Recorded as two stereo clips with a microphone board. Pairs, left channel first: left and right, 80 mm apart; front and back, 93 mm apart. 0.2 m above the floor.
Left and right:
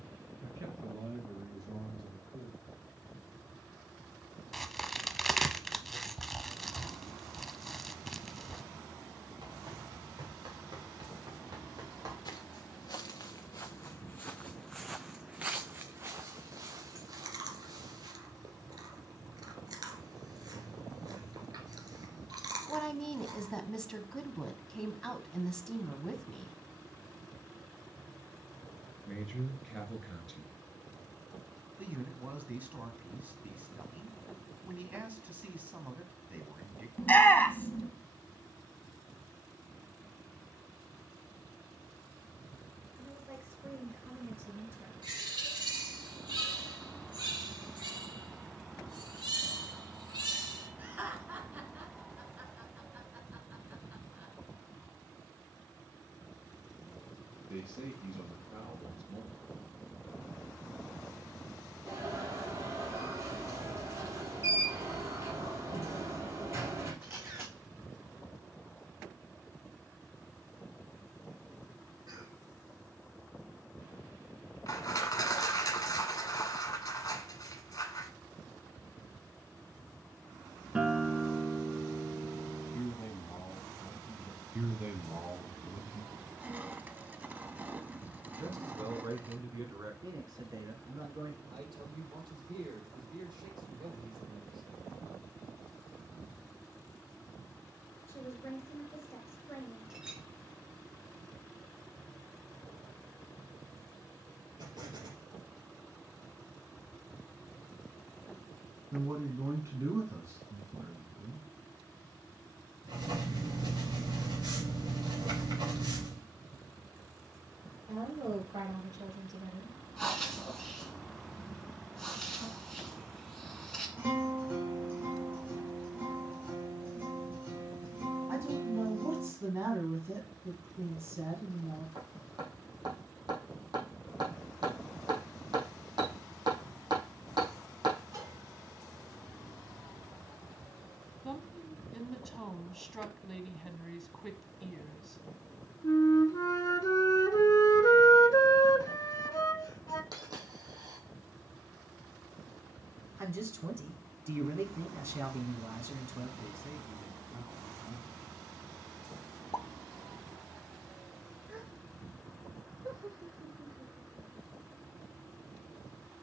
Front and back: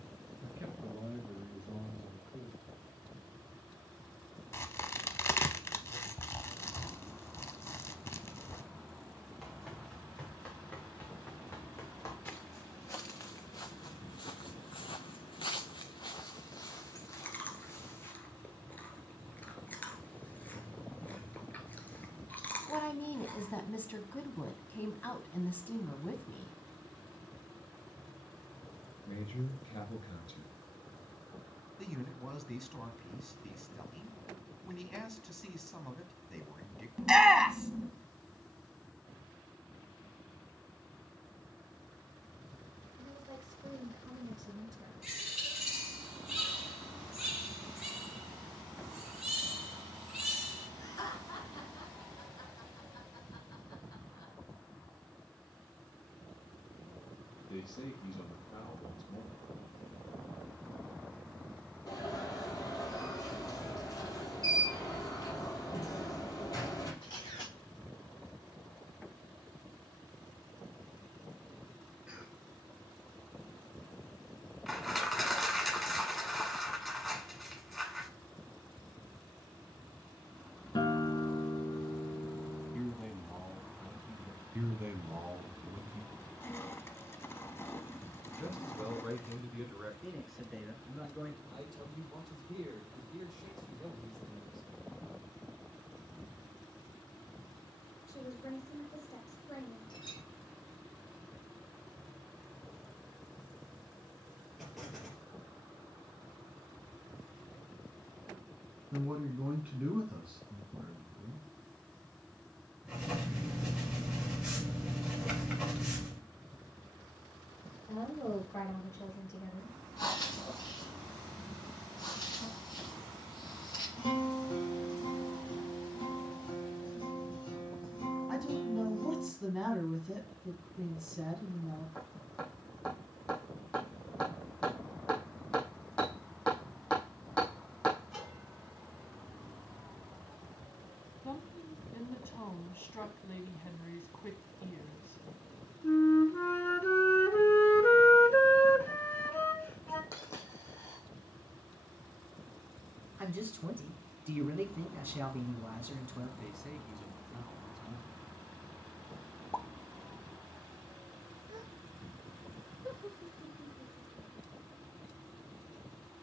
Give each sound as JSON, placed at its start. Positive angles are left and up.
{"t": 0.4, "sound": "a man speaking", "azimuth_deg": -130, "distance_m": 3.0}
{"t": 4.5, "sound": "a crack", "azimuth_deg": 5, "distance_m": 0.5}
{"t": 9.4, "sound": "running footsteps", "azimuth_deg": -90, "distance_m": 4.5}
{"t": 12.2, "sound": "footsteps", "azimuth_deg": 65, "distance_m": 1.6}
{"t": 17.2, "sound": "chewing", "azimuth_deg": -70, "distance_m": 1.4}
{"t": 22.6, "sound": "a woman speaking", "azimuth_deg": 25, "distance_m": 1.1}
{"t": 29.1, "sound": "a man speaking", "azimuth_deg": 5, "distance_m": 3.0}
{"t": 31.8, "sound": "a man speaking", "azimuth_deg": -80, "distance_m": 1.1}
{"t": 37.0, "sound": "a shout", "azimuth_deg": 110, "distance_m": 1.1}
{"t": 43.0, "sound": "a woman speaking", "azimuth_deg": -140, "distance_m": 3.0}
{"t": 45.0, "sound": "a bird", "azimuth_deg": -95, "distance_m": 6.0}
{"t": 50.8, "sound": "laughter", "azimuth_deg": -30, "distance_m": 2.5}
{"t": 57.5, "sound": "a man speaking", "azimuth_deg": -40, "distance_m": 3.5}
{"t": 61.9, "sound": "an alarm", "azimuth_deg": -45, "distance_m": 4.5}
{"t": 67.0, "sound": "a camera shutter", "azimuth_deg": -35, "distance_m": 3.0}
{"t": 72.1, "sound": "a cough", "azimuth_deg": -105, "distance_m": 3.5}
{"t": 74.7, "sound": "crushing", "azimuth_deg": 90, "distance_m": 1.4}
{"t": 80.8, "sound": "a guitar", "azimuth_deg": -15, "distance_m": 0.8}
{"t": 82.7, "sound": "a man speaking", "azimuth_deg": 85, "distance_m": 1.4}
{"t": 84.5, "sound": "a man speaking", "azimuth_deg": -135, "distance_m": 1.3}
{"t": 86.1, "sound": "crushing", "azimuth_deg": -40, "distance_m": 0.6}
{"t": 88.4, "sound": "a man speaking", "azimuth_deg": -100, "distance_m": 2.0}
{"t": 90.0, "sound": "a man speaking", "azimuth_deg": -90, "distance_m": 2.0}
{"t": 91.5, "sound": "a man speaking", "azimuth_deg": -90, "distance_m": 5.5}
{"t": 98.1, "sound": "a woman speaking", "azimuth_deg": 40, "distance_m": 3.0}
{"t": 99.9, "sound": "a clink", "azimuth_deg": -10, "distance_m": 1.9}
{"t": 104.6, "sound": "an explosion", "azimuth_deg": -90, "distance_m": 4.0}
{"t": 108.9, "sound": "a man speaking", "azimuth_deg": -110, "distance_m": 1.5}
{"t": 112.8, "sound": "writing", "azimuth_deg": -95, "distance_m": 6.0}
{"t": 117.9, "sound": "a woman speaking", "azimuth_deg": -55, "distance_m": 4.0}
{"t": 120.0, "sound": "breathing", "azimuth_deg": 10, "distance_m": 2.0}
{"t": 124.0, "sound": "a guitar", "azimuth_deg": -25, "distance_m": 3.5}
{"t": 128.3, "sound": "a woman speaking", "azimuth_deg": -100, "distance_m": 1.9}
{"t": 131.9, "sound": "hammering", "azimuth_deg": -75, "distance_m": 4.5}
{"t": 138.1, "sound": "a bell", "azimuth_deg": -100, "distance_m": 2.5}
{"t": 141.2, "sound": "a woman speaking", "azimuth_deg": 10, "distance_m": 1.0}
{"t": 145.8, "sound": "a flute", "azimuth_deg": 60, "distance_m": 0.7}
{"t": 150.1, "sound": "a dropped coin", "azimuth_deg": -60, "distance_m": 3.5}
{"t": 153.2, "sound": "a man speaking", "azimuth_deg": -125, "distance_m": 1.7}
{"t": 156.4, "sound": "a man speaking", "azimuth_deg": -100, "distance_m": 1.5}
{"t": 159.5, "sound": "a pop", "azimuth_deg": 70, "distance_m": 0.5}
{"t": 161.5, "sound": "a gasp", "azimuth_deg": -160, "distance_m": 1.4}
{"t": 162.8, "sound": "laughter", "azimuth_deg": -105, "distance_m": 5.0}